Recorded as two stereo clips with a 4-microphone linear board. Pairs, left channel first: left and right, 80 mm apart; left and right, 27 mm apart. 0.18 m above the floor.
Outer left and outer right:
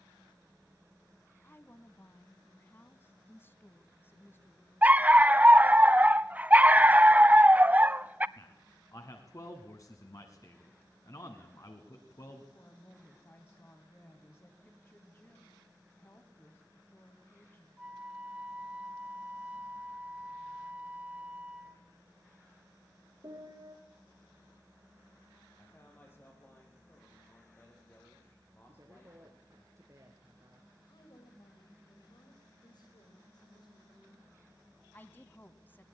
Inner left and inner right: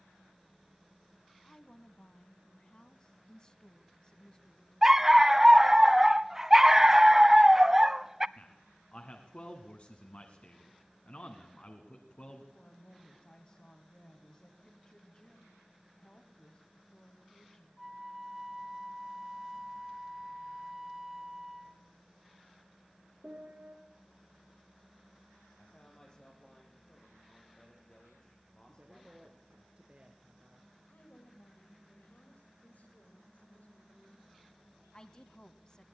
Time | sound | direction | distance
1.4 | a woman speaking | 25° left (ahead or behind) | 1.3 m
4.8 | a dog barking | 20° right (ahead or behind) | 0.5 m
8.4 | a man speaking | 45° left (ahead or behind) | 1.8 m
12.5 | a woman speaking | 30° left (ahead or behind) | 1.7 m
17.8 | a flute | 15° right (ahead or behind) | 1.1 m
23.2 | a piano | 50° right (ahead or behind) | 7.5 m
25.6 | a man speaking | 25° left (ahead or behind) | 7.5 m
28.7 | a woman speaking | 40° right (ahead or behind) | 2.5 m
30.9 | a woman speaking | 60° left (ahead or behind) | 4 m
34.9 | a woman speaking | 25° left (ahead or behind) | 1.2 m